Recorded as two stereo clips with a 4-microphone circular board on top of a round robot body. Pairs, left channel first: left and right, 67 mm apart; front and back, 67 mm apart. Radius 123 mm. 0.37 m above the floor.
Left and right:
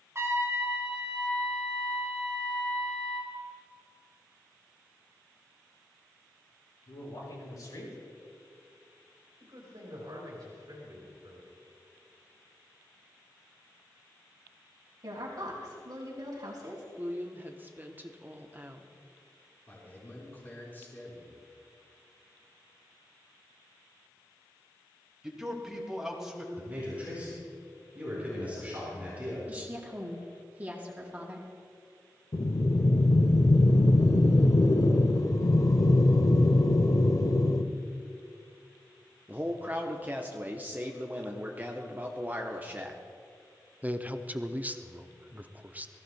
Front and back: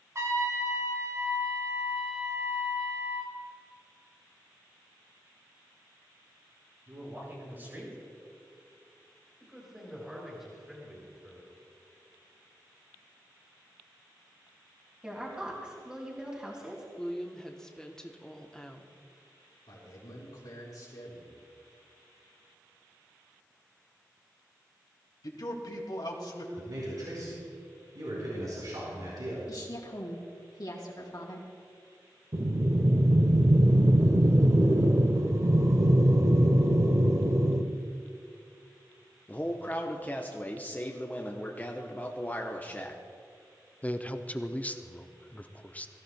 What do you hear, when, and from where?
0.1 s a trumpet: 135° right, 2.5 m
6.9 s a man speaking: 120° left, 5.5 m
9.4 s a man speaking: 95° right, 3.5 m
15.0 s a woman speaking: 105° right, 3 m
17.0 s a woman speaking: 70° right, 1.2 m
19.7 s a man speaking: 30° left, 5 m
25.2 s a man speaking: 5° right, 2.5 m
26.6 s a man speaking: 155° right, 4.5 m
29.5 s a woman speaking: 20° right, 3 m
32.3 s breathing: 130° left, 0.7 m
39.3 s a man speaking: 45° right, 1.1 m
43.8 s a man speaking: 45° right, 0.9 m